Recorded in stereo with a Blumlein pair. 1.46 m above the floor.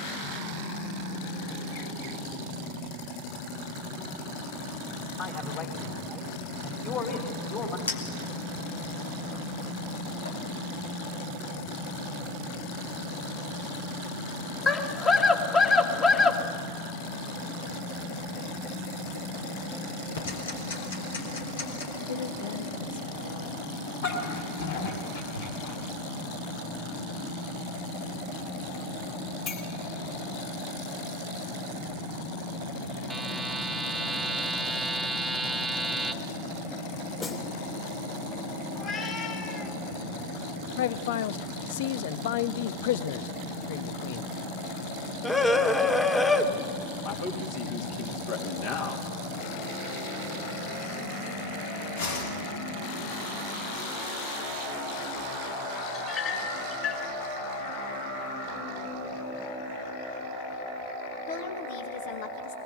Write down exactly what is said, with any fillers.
I have a right to it. You're in. You're money. Private files, seize and bind these prisoners. Great Queen. I hope you see who's king's threatened now.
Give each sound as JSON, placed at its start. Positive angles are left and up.
{"t": 5.2, "sound": "a man speaking", "azimuth_deg": 35, "distance_m": 4.5}
{"t": 7.9, "sound": "a clink", "azimuth_deg": 70, "distance_m": 2.5}
{"t": 14.7, "sound": "a scream", "azimuth_deg": 20, "distance_m": 2.5}
{"t": 20.2, "sound": "ticking", "azimuth_deg": 70, "distance_m": 3.5}
{"t": 22.0, "sound": "a woman speaking", "azimuth_deg": 70, "distance_m": 2.5}
{"t": 24.0, "sound": "a dog barking", "azimuth_deg": 65, "distance_m": 5.0}
{"t": 29.5, "sound": "a clink", "azimuth_deg": 30, "distance_m": 4.0}
{"t": 33.1, "sound": "a buzzer", "azimuth_deg": -5, "distance_m": 0.9}
{"t": 37.2, "sound": "a snare drum", "azimuth_deg": 20, "distance_m": 3.0}
{"t": 38.7, "sound": "a cat meowing", "azimuth_deg": 25, "distance_m": 2.0}
{"t": 40.8, "sound": "a man speaking", "azimuth_deg": 55, "distance_m": 0.6}
{"t": 45.2, "sound": "a scream", "azimuth_deg": 5, "distance_m": 1.9}
{"t": 47.0, "sound": "a man speaking", "azimuth_deg": 50, "distance_m": 3.5}
{"t": 52.0, "sound": "a whoosh", "azimuth_deg": 65, "distance_m": 4.5}
{"t": 55.9, "sound": "a clink", "azimuth_deg": 30, "distance_m": 3.5}
{"t": 61.3, "sound": "a woman speaking", "azimuth_deg": 55, "distance_m": 2.0}